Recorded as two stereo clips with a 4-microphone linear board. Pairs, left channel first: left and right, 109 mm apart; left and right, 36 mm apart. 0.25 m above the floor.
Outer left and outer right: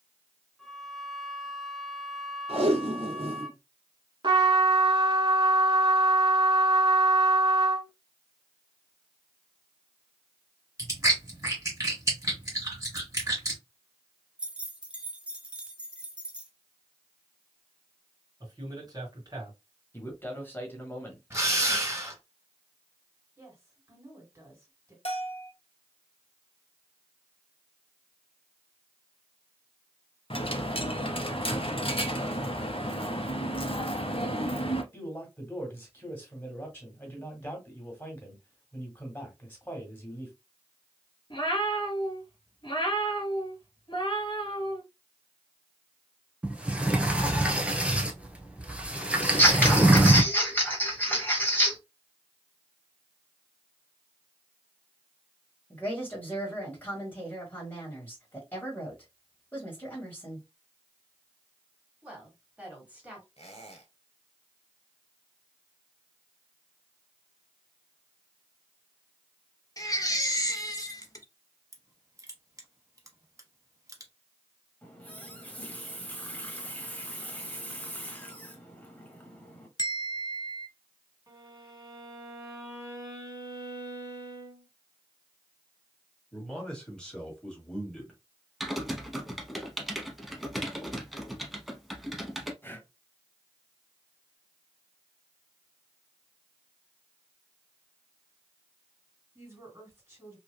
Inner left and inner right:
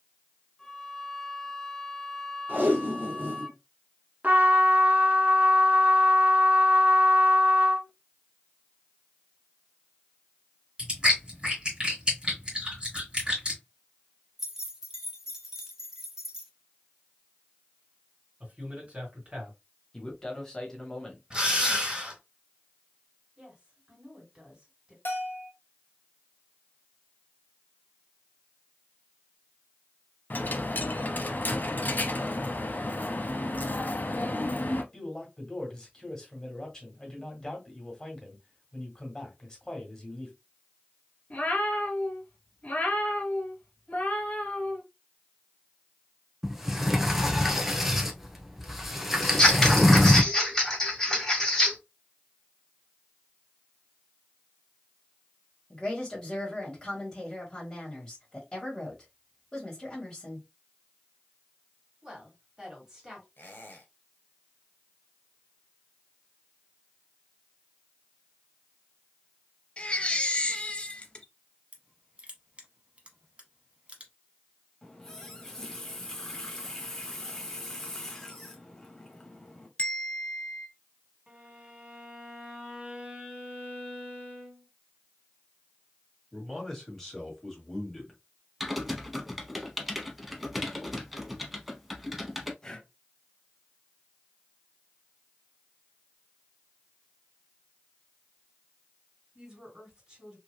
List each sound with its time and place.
0.6 s a violin: centre (ahead or behind), 1.0 m
2.5 s tape being pulled: 65° right (ahead or behind), 1.5 m
4.2 s a trumpet: 45° right (ahead or behind), 0.7 m
10.8 s chewing: 25° right (ahead or behind), 2 m
14.4 s keys jangling: 10° right (ahead or behind), 1.0 m
18.4 s a man speaking: 35° right (ahead or behind), 1.8 m
19.9 s a man speaking: 20° left (ahead or behind), 1.2 m
21.3 s a drill: 25° right (ahead or behind), 2.5 m
23.4 s a woman speaking: 25° right (ahead or behind), 2.5 m
25.1 s a bell: 65° left (ahead or behind), 1.1 m
30.3 s a dropped coin: 55° left (ahead or behind), 0.6 m
34.9 s a man speaking: 20° left (ahead or behind), 1.7 m
41.3 s a cat meowing: 45° left (ahead or behind), 1.0 m
46.4 s a sliding door: 10° right (ahead or behind), 0.7 m
49.2 s scissors: 20° left (ahead or behind), 1.4 m
55.7 s a woman speaking: 15° left (ahead or behind), 1.3 m
62.0 s a woman speaking: 15° right (ahead or behind), 1.5 m
63.4 s a squeak: 65° left (ahead or behind), 1.1 m
69.8 s a baby crying: 35° left (ahead or behind), 0.6 m
71.7 s crushing: 30° right (ahead or behind), 0.8 m
74.8 s a running tap: 15° left (ahead or behind), 0.9 m
79.8 s a bell: 35° left (ahead or behind), 0.9 m
81.3 s a violin: 30° right (ahead or behind), 2.5 m
86.3 s a man speaking: 5° left (ahead or behind), 1.7 m
88.6 s typing on a keyboard: centre (ahead or behind), 0.6 m
92.6 s breathing: 20° left (ahead or behind), 0.6 m
99.3 s a woman speaking: 20° right (ahead or behind), 2.5 m